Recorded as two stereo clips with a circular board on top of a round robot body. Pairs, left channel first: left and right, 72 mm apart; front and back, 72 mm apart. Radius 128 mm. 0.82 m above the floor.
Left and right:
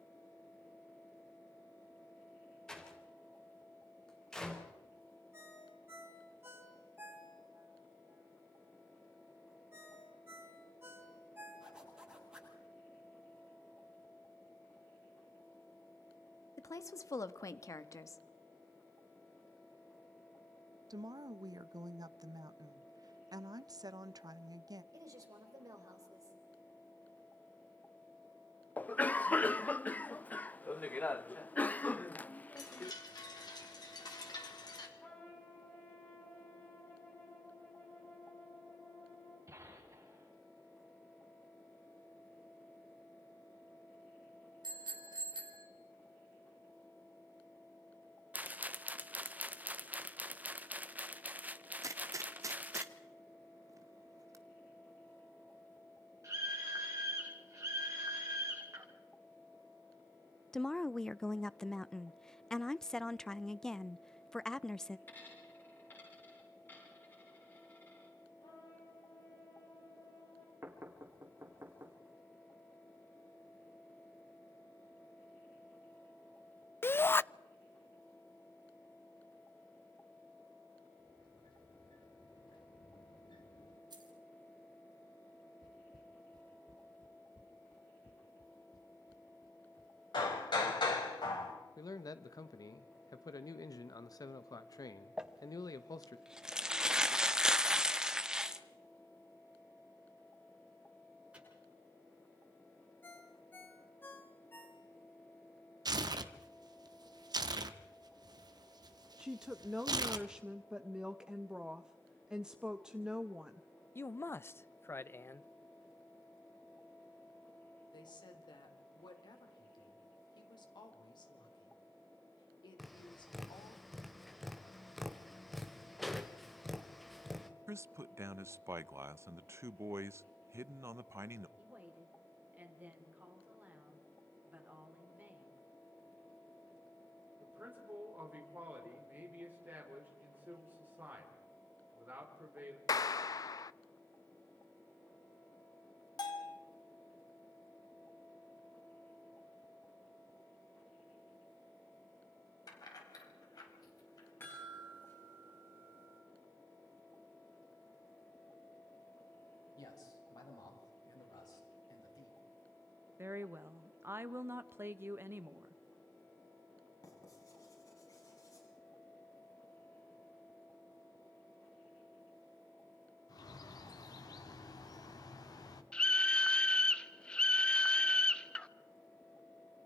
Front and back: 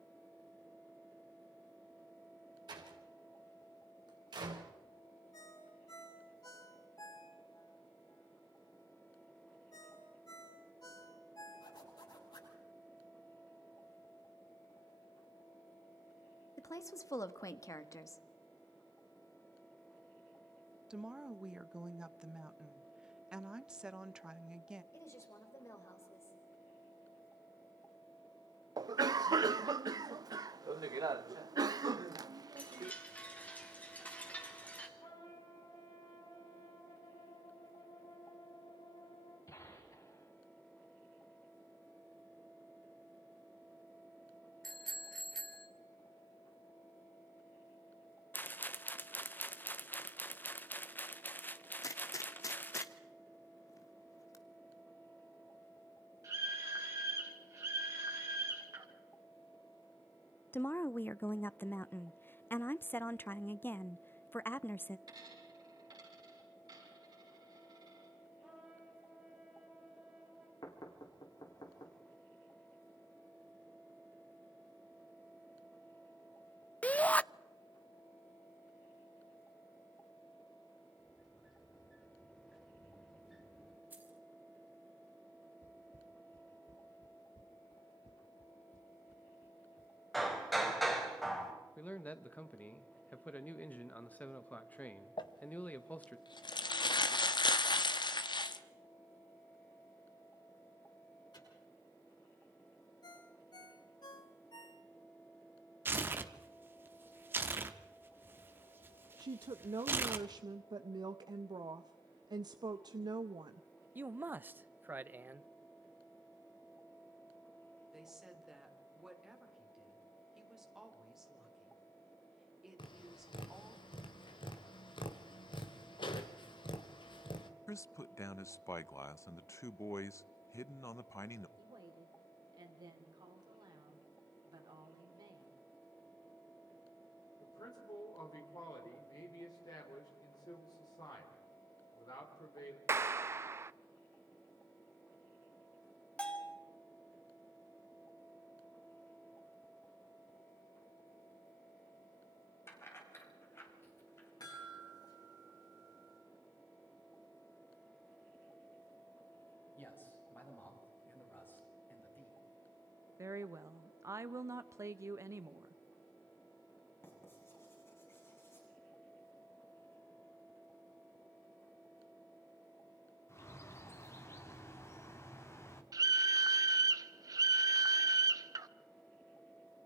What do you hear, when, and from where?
2.7 s a door slam: 170° left, 3.5 m
5.3 s a ringtone: 35° right, 7 m
11.6 s a zipper: 15° right, 9 m
16.6 s a woman speaking: 45° left, 1.3 m
20.9 s a woman speaking: 105° right, 0.9 m
24.9 s a woman speaking: 50° right, 3.5 m
28.8 s a cough: 155° left, 0.7 m
32.6 s a chime: 70° left, 3.5 m
35.0 s a trumpet: 20° left, 8.5 m
39.5 s a gunshot: 45° right, 9 m
44.6 s a bicycle bell: 85° right, 3.5 m
48.3 s a rattle: 40° right, 1.1 m
51.8 s a gunshot: 45° right, 1.1 m
56.2 s a scream: 140° right, 2.5 m
60.5 s a woman speaking: 15° left, 0.5 m
65.1 s a dropped coin: 155° left, 8.5 m
68.4 s a trumpet: 95° left, 6.5 m
70.6 s knocking: 30° right, 3 m
76.8 s a shout: 55° left, 0.6 m
81.0 s a sliding door: 90° left, 3 m
83.9 s keys jangling: 115° right, 2.5 m
85.6 s footsteps: 120° right, 1.5 m; by 89.9 s 110° left, 1.6 m
90.1 s hammering: 90° left, 5 m
91.8 s a man speaking: 65° left, 1.0 m
95.2 s crumpling: 10° right, 1.1 m
101.3 s a microwave: 15° right, 8.5 m
103.0 s a ringtone: 25° left, 2.5 m
105.8 s tearing paper: 120° right, 1.3 m
109.2 s a woman speaking: 170° right, 1.0 m
114.0 s a man speaking: 130° left, 0.9 m
117.9 s a woman speaking: 95° left, 3.5 m
122.8 s tapping: straight ahead, 1.1 m
127.7 s a man speaking: 45° right, 0.6 m
131.6 s a woman speaking: 160° right, 3.5 m
137.4 s a man speaking: 25° right, 3.5 m
142.9 s a clap: 125° left, 0.5 m
146.2 s a bell: 75° left, 3 m
152.7 s keys jangling: 55° left, 4 m
154.4 s a chime: 30° left, 7.5 m
159.8 s a man speaking: 60° left, 7 m
163.2 s a woman speaking: 140° right, 0.9 m
167.0 s writing: 55° left, 9 m
173.3 s a bird: 55° left, 1.4 m
175.9 s a scream: 160° left, 1.3 m